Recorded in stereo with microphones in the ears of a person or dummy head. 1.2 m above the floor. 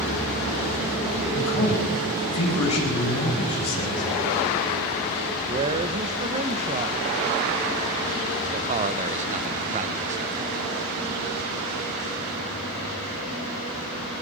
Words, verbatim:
Feverish in the morning, she says. Where's Mister Rimshot? The coroner is coming. Practice.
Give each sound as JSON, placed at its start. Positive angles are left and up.
{"t": 1.3, "sound": "a man speaking", "side_deg": 40, "distance_m": 8.0}
{"t": 5.5, "sound": "a man speaking", "side_deg": -35, "distance_m": 1.0}
{"t": 8.5, "sound": "a man speaking", "side_deg": -35, "distance_m": 0.7}